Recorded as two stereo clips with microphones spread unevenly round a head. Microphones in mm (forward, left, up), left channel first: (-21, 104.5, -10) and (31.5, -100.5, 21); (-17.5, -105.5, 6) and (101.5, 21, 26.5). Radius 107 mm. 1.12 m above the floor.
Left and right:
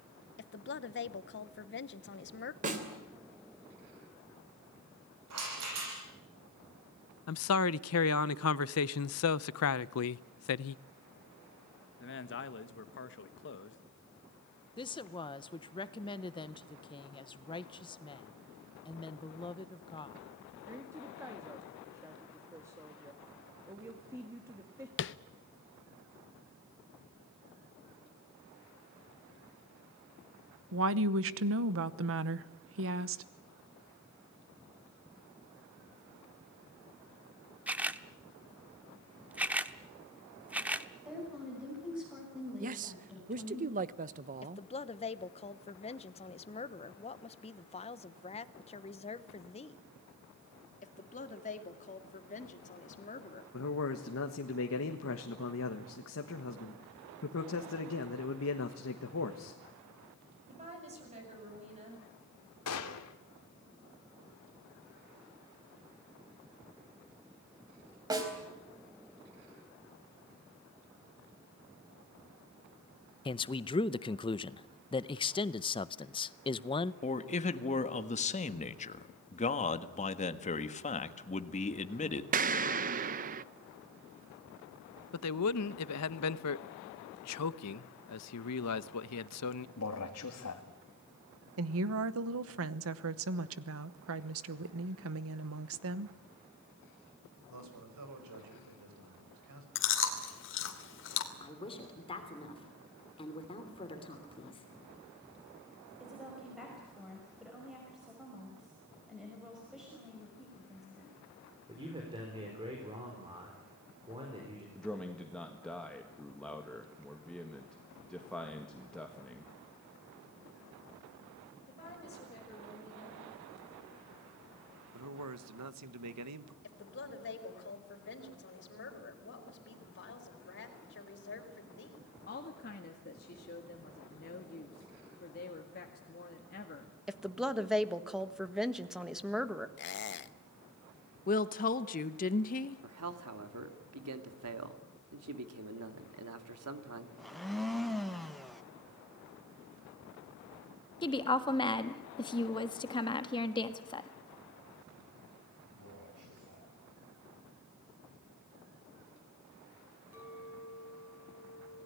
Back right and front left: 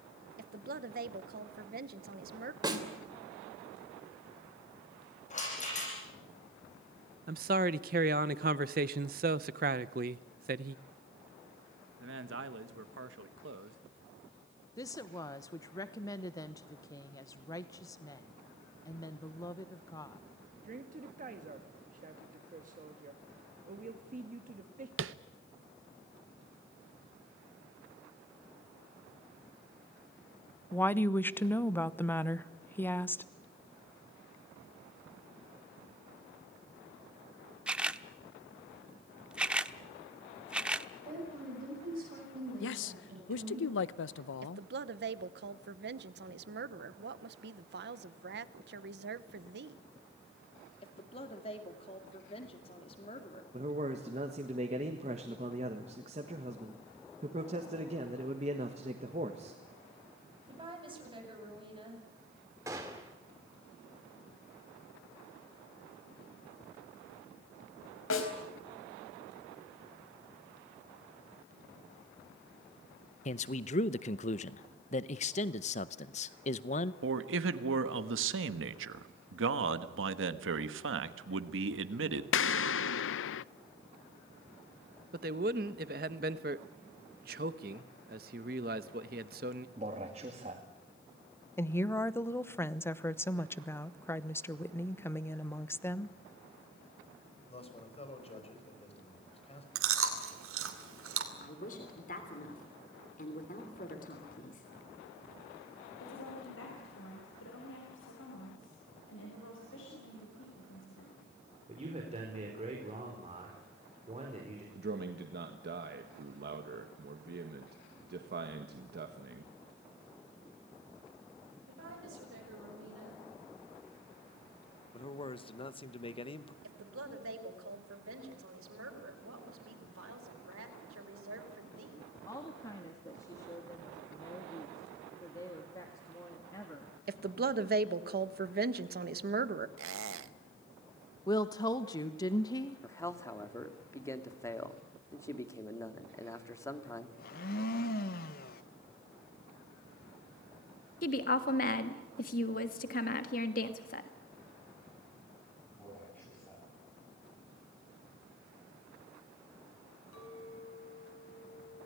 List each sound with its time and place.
0.4 s a woman speaking: 90° left, 0.9 m
2.6 s a snare drum: 20° right, 3 m
5.3 s a rattle: 85° right, 10 m
7.3 s a man speaking: 100° left, 0.5 m
12.0 s a man speaking: 75° left, 1.3 m
14.8 s a woman speaking: 160° left, 1.0 m
20.6 s a woman speaking: 5° left, 1.7 m
25.0 s tapping: 75° left, 0.7 m
30.7 s a woman speaking: 60° right, 1.0 m
37.7 s a camera shutter: 15° right, 0.7 m
41.0 s a woman speaking: 10° left, 8.5 m
42.6 s a man speaking: 135° right, 0.6 m
44.4 s a woman speaking: 55° left, 1.0 m
50.8 s a woman speaking: 160° left, 2 m
53.5 s a man speaking: 110° left, 1.5 m
60.5 s a woman speaking: 15° right, 8.5 m
62.7 s a gunshot: 125° left, 2.0 m
68.1 s a snare drum: 150° right, 4 m
73.2 s a man speaking: 170° left, 0.7 m
77.0 s a man speaking: 45° left, 1.4 m
82.3 s an explosion: 130° right, 0.5 m
85.1 s a man speaking: 100° left, 0.9 m
89.8 s a man speaking: 110° left, 2 m
91.6 s a woman speaking: 65° right, 1.1 m
97.5 s a man speaking: 80° right, 5 m
99.8 s chewing: 70° left, 2.5 m
101.4 s a woman speaking: 170° left, 3 m
106.0 s a woman speaking: 165° right, 5 m
111.7 s a man speaking: 5° right, 4.5 m
114.8 s a man speaking: 20° left, 1.7 m
121.7 s a woman speaking: 40° left, 7 m
124.9 s a man speaking: 80° right, 1.3 m
126.6 s a woman speaking: 65° left, 4.5 m
132.3 s a woman speaking: 150° left, 1.8 m
137.1 s a woman speaking: 15° left, 1.3 m
139.8 s a squeak: 60° left, 0.8 m
141.3 s a woman speaking: 155° left, 0.8 m
142.8 s a man speaking: 60° right, 2 m
147.2 s a blender: 170° right, 1.1 m
151.0 s a woman speaking: 175° left, 1.4 m
155.7 s a man speaking: 55° right, 9.5 m
160.1 s a clink: 155° right, 8.5 m